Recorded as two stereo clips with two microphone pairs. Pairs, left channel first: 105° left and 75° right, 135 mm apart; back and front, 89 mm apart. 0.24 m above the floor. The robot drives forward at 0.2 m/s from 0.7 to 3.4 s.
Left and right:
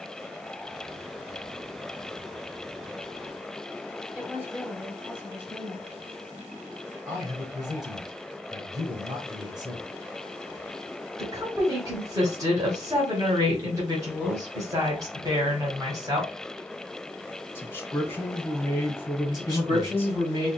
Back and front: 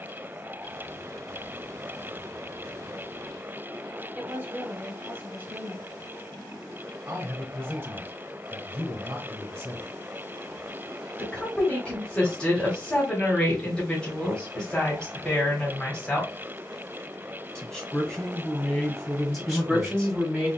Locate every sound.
4.2 s a woman speaking: 20° right, 1.0 m
7.1 s a man speaking: 45° right, 1.2 m
11.2 s a woman speaking: 100° right, 1.0 m
17.6 s a man speaking: 125° left, 1.0 m
19.3 s a man speaking: 80° right, 1.5 m